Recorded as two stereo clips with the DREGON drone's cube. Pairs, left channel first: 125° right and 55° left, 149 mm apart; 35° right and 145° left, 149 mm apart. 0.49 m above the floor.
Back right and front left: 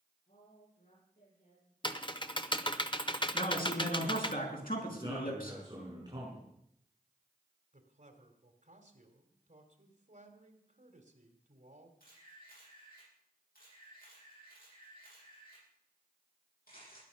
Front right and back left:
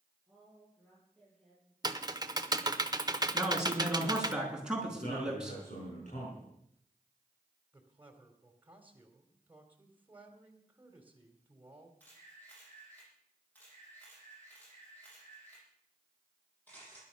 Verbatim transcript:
Now I see men on horseback with trumpets to their lips. Have some tongue. The clever Boccaccio talks with flattering courtesy to all.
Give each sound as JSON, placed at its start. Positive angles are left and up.
{"t": 0.3, "sound": "a woman speaking", "azimuth_deg": -115, "distance_m": 10.0}
{"t": 1.8, "sound": "typing on a keyboard", "azimuth_deg": -165, "distance_m": 0.9}
{"t": 3.3, "sound": "a man speaking", "azimuth_deg": -130, "distance_m": 5.0}
{"t": 4.9, "sound": "a man speaking", "azimuth_deg": -5, "distance_m": 6.0}
{"t": 7.7, "sound": "a man speaking", "azimuth_deg": 70, "distance_m": 2.5}
{"t": 12.0, "sound": "a camera shutter", "azimuth_deg": -115, "distance_m": 9.5}